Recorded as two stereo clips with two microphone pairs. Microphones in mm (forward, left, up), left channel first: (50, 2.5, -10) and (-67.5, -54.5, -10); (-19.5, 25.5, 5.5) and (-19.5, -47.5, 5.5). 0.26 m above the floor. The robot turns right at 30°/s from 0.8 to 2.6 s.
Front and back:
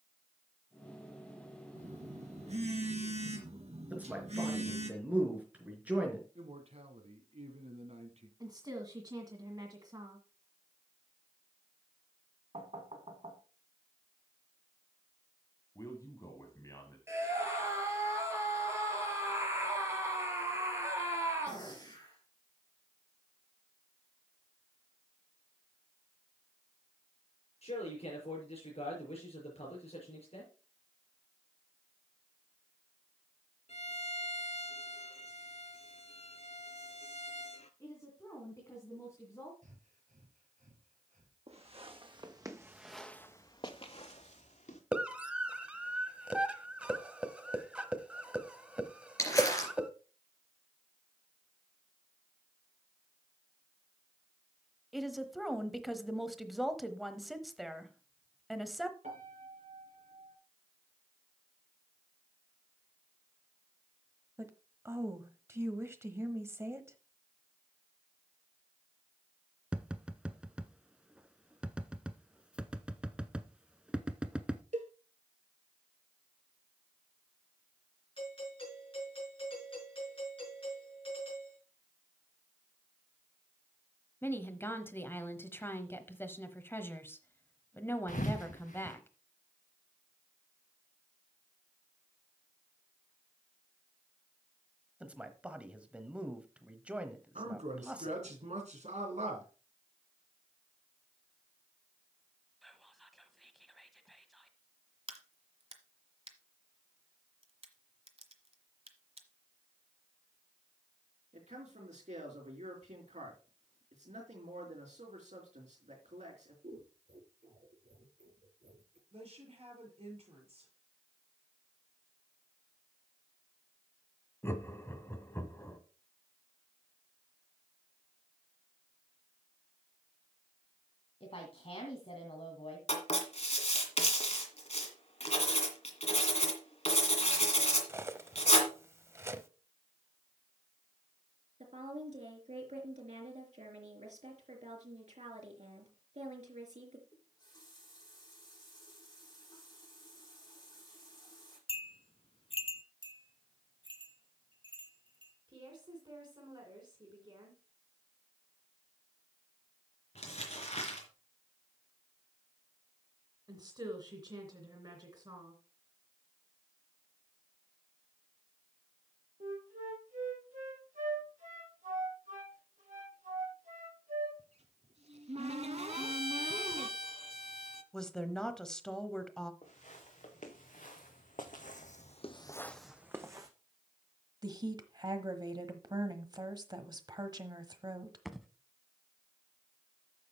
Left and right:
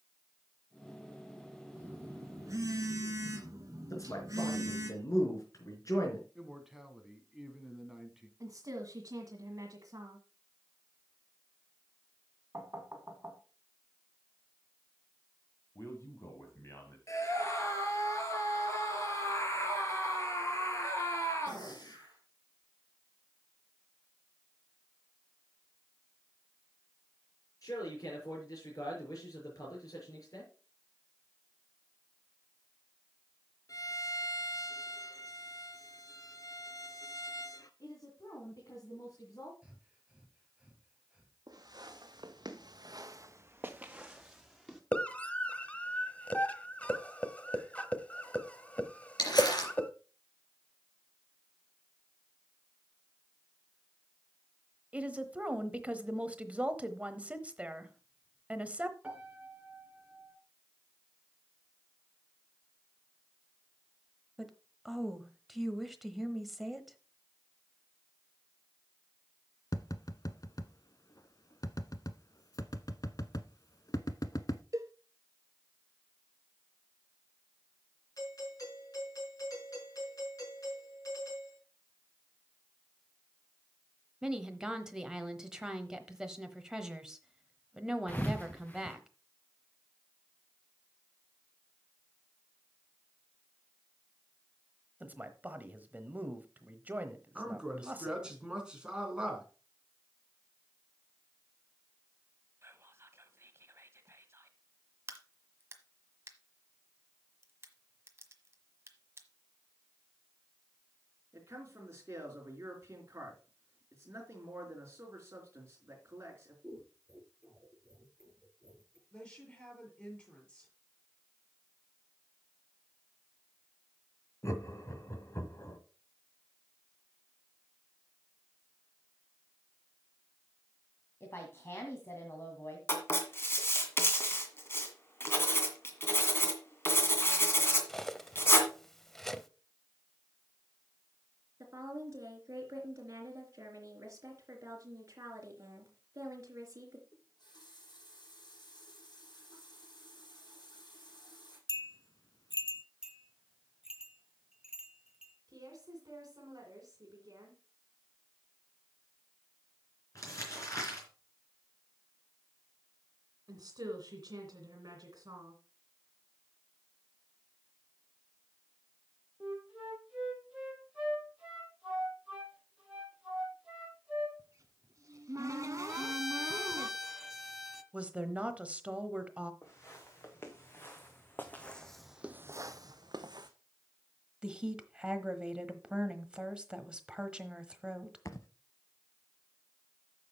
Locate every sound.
1.8 s a phone buzzing: 150° right, 2.5 m; by 4.9 s 125° right, 2.5 m
3.9 s a man speaking: 125° left, 4 m
6.3 s a man speaking: 170° right, 1.7 m
8.4 s a woman speaking: 105° right, 1.7 m
12.5 s knocking: 140° right, 1.6 m
15.8 s a man speaking: 75° left, 1.9 m
17.1 s a scream: 135° left, 4 m
21.5 s a gunshot: 85° left, 5 m
27.6 s a man speaking: 60° left, 5.5 m
33.7 s a violin: 60° left, 0.7 m
37.8 s a woman speaking: 90° left, 2.5 m
39.6 s breathing: 165° right, 3 m
41.5 s footsteps: 120° right, 2.5 m; by 44.8 s 5° left, 2.5 m
44.9 s a scream: 135° left, 1.1 m
49.2 s crumpling: 90° left, 3.5 m
54.9 s a woman speaking: 70° right, 0.9 m
59.0 s a piano: 160° right, 3.5 m
64.4 s a woman speaking: 175° right, 1.0 m
69.7 s tapping: 125° left, 0.7 m
74.7 s a cowbell: 130° right, 0.9 m
78.2 s a doorbell: 65° left, 5 m
84.2 s a woman speaking: 20° right, 1.0 m
88.1 s a thud: 25° left, 1.1 m
95.0 s a man speaking: 90° right, 1.0 m
97.3 s a man speaking: 165° right, 3 m
102.6 s whispering: 65° right, 1.4 m
105.1 s a crack: 135° right, 1.4 m
111.3 s a man speaking: 140° right, 4 m
116.6 s scissors: 170° right, 3 m
119.1 s a woman speaking: 165° left, 6.5 m
124.4 s laughter: 85° left, 1.6 m
131.2 s a woman speaking: 45° left, 1.9 m
132.9 s writing: 45° left, 1.9 m
137.9 s cutlery clinking: 170° left, 0.6 m
141.6 s a woman speaking: 130° right, 3.5 m
147.1 s a running tap: 85° left, 6 m
151.7 s a bell: 65° left, 0.6 m
153.0 s a bell: 165° right, 1.8 m
155.5 s a woman speaking: 105° right, 2.5 m
160.2 s crumpling: 55° left, 4 m
163.5 s a woman speaking: 100° right, 2.5 m
169.4 s a flute: 165° right, 3.5 m
174.4 s a cupboard door: 125° right, 1.1 m
175.9 s a violin: 5° right, 0.8 m
177.9 s a woman speaking: 55° right, 0.9 m
179.6 s footsteps: 45° left, 3 m; by 183.5 s 95° right, 1.3 m
184.4 s a woman speaking: 155° right, 1.2 m
188.2 s a thud: 120° left, 0.6 m